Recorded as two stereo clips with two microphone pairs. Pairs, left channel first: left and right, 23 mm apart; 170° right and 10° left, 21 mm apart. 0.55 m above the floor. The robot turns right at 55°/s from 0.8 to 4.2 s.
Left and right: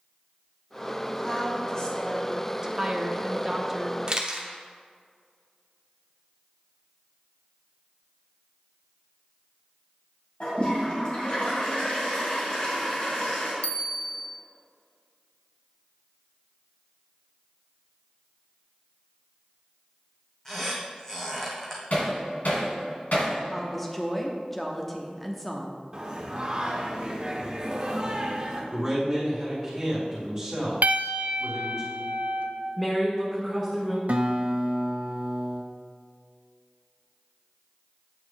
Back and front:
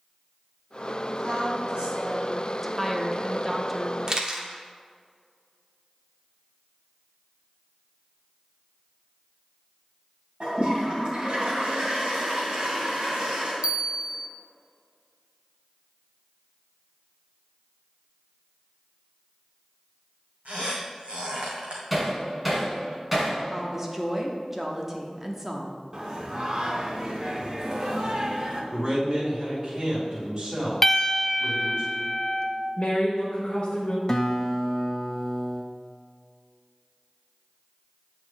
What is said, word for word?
Tired, and the doctor. Joy, jollity, and song. The red men had a camp to themselves, where they would... Mary looked across the room.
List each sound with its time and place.
1.1 s a woman speaking: 15° right, 2 m; by 2.4 s 55° left, 2 m
2.5 s a woman speaking: 115° right, 0.6 m; by 4.0 s 30° right, 0.6 m
4.1 s a camera shutter: 40° right, 0.8 m; by 4.5 s 35° right, 0.8 m
10.4 s a toilet flushing: 45° left, 2.5 m
13.6 s a bell: 50° left, 0.9 m
20.4 s a squeak: 20° left, 2 m
21.9 s hammering: 90° left, 2 m
23.5 s a woman speaking: 40° left, 0.7 m
25.9 s singing: 35° right, 1.1 m
28.7 s a man speaking: 20° right, 2 m
30.8 s a piano: 100° right, 0.5 m
32.8 s a woman speaking: 155° left, 1.2 m
34.1 s a guitar: 105° right, 1.1 m